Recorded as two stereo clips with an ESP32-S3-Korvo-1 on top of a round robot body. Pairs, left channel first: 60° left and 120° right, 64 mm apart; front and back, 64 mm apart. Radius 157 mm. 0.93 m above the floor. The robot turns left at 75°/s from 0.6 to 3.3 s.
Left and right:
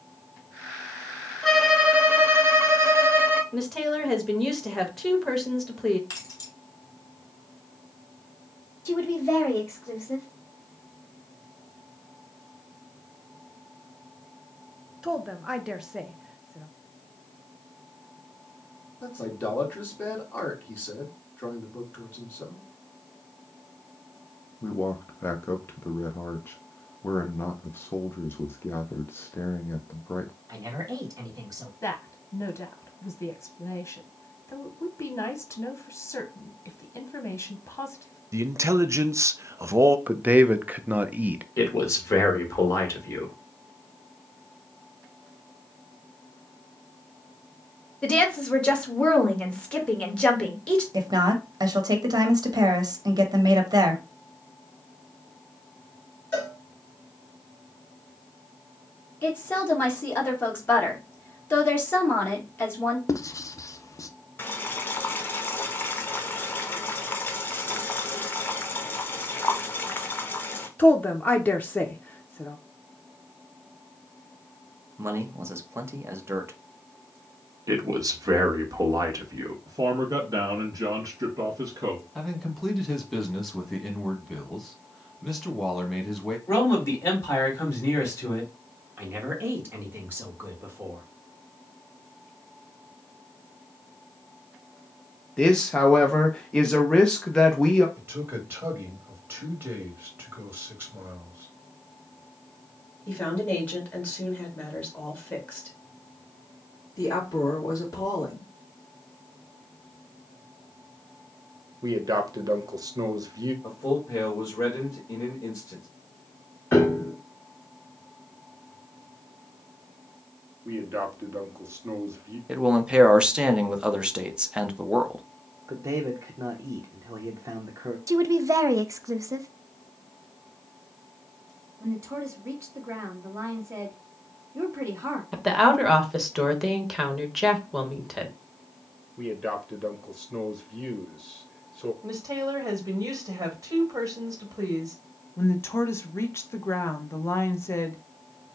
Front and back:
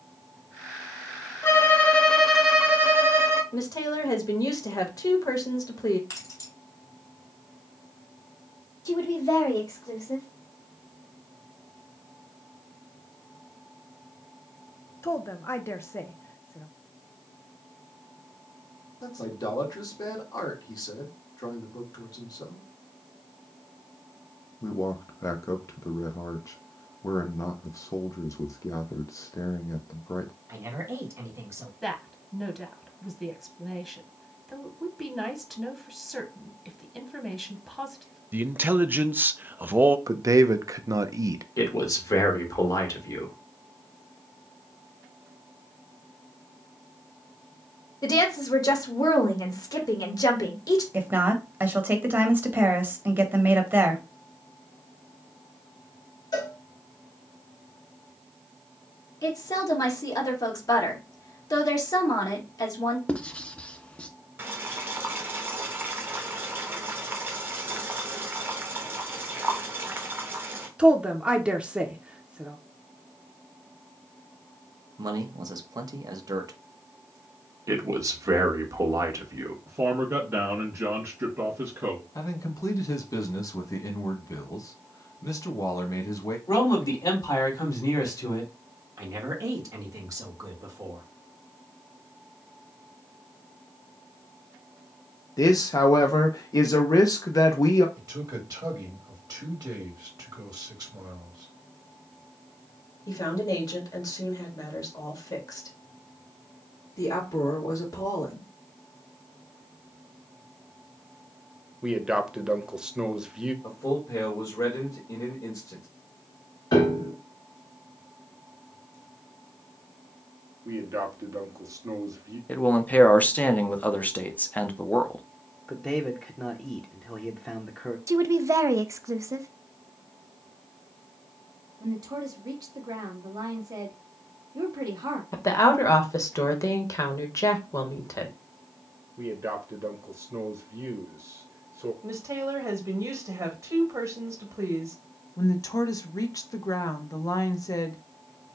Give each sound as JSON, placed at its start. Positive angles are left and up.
{"t": 1.4, "sound": "a violin", "azimuth_deg": -25, "distance_m": 1.0}
{"t": 3.5, "sound": "a woman speaking", "azimuth_deg": -25, "distance_m": 1.2}
{"t": 6.1, "sound": "keys jangling", "azimuth_deg": 30, "distance_m": 2.5}
{"t": 8.8, "sound": "a woman speaking", "azimuth_deg": 10, "distance_m": 2.0}
{"t": 15.0, "sound": "a woman speaking", "azimuth_deg": -40, "distance_m": 0.7}
{"t": 19.0, "sound": "a man speaking", "azimuth_deg": 0, "distance_m": 1.6}
{"t": 24.6, "sound": "a man speaking", "azimuth_deg": 15, "distance_m": 0.6}
{"t": 30.5, "sound": "a woman speaking", "azimuth_deg": -140, "distance_m": 1.9}
{"t": 31.8, "sound": "a woman speaking", "azimuth_deg": 90, "distance_m": 1.0}
{"t": 38.3, "sound": "a man speaking", "azimuth_deg": -130, "distance_m": 0.6}
{"t": 40.1, "sound": "a man speaking", "azimuth_deg": 180, "distance_m": 0.7}
{"t": 41.6, "sound": "a man speaking", "azimuth_deg": 20, "distance_m": 1.7}
{"t": 48.0, "sound": "a woman speaking", "azimuth_deg": -15, "distance_m": 1.4}
{"t": 50.9, "sound": "a woman speaking", "azimuth_deg": -120, "distance_m": 1.2}
{"t": 56.3, "sound": "a cowbell", "azimuth_deg": -5, "distance_m": 2.0}
{"t": 59.2, "sound": "a woman speaking", "azimuth_deg": 5, "distance_m": 1.9}
{"t": 63.1, "sound": "writing", "azimuth_deg": 70, "distance_m": 0.7}
{"t": 64.4, "sound": "boiling", "azimuth_deg": 120, "distance_m": 0.6}
{"t": 70.8, "sound": "a woman speaking", "azimuth_deg": 115, "distance_m": 0.8}
{"t": 75.0, "sound": "a man speaking", "azimuth_deg": -170, "distance_m": 0.9}
{"t": 77.7, "sound": "a man speaking", "azimuth_deg": -145, "distance_m": 1.3}
{"t": 79.7, "sound": "a man speaking", "azimuth_deg": -130, "distance_m": 1.5}
{"t": 82.2, "sound": "a man speaking", "azimuth_deg": -25, "distance_m": 1.5}
{"t": 86.5, "sound": "a man speaking", "azimuth_deg": 10, "distance_m": 2.5}
{"t": 89.0, "sound": "a woman speaking", "azimuth_deg": -175, "distance_m": 1.5}
{"t": 95.4, "sound": "a man speaking", "azimuth_deg": -15, "distance_m": 0.6}
{"t": 98.0, "sound": "a man speaking", "azimuth_deg": -175, "distance_m": 1.8}
{"t": 103.1, "sound": "a woman speaking", "azimuth_deg": -5, "distance_m": 2.0}
{"t": 107.0, "sound": "a woman speaking", "azimuth_deg": 25, "distance_m": 1.9}
{"t": 111.8, "sound": "a man speaking", "azimuth_deg": -100, "distance_m": 0.9}
{"t": 113.6, "sound": "a man speaking", "azimuth_deg": 25, "distance_m": 1.5}
{"t": 116.7, "sound": "a piano", "azimuth_deg": 0, "distance_m": 0.6}
{"t": 120.7, "sound": "a man speaking", "azimuth_deg": -160, "distance_m": 1.5}
{"t": 122.5, "sound": "a man speaking", "azimuth_deg": -50, "distance_m": 0.8}
{"t": 125.7, "sound": "a man speaking", "azimuth_deg": -85, "distance_m": 0.7}
{"t": 128.1, "sound": "a woman speaking", "azimuth_deg": -145, "distance_m": 0.6}
{"t": 131.8, "sound": "a woman speaking", "azimuth_deg": -165, "distance_m": 1.4}
{"t": 135.3, "sound": "a woman speaking", "azimuth_deg": -30, "distance_m": 1.2}
{"t": 139.2, "sound": "a man speaking", "azimuth_deg": 160, "distance_m": 1.3}
{"t": 142.0, "sound": "a woman speaking", "azimuth_deg": -145, "distance_m": 1.8}
{"t": 145.4, "sound": "a woman speaking", "azimuth_deg": 15, "distance_m": 0.9}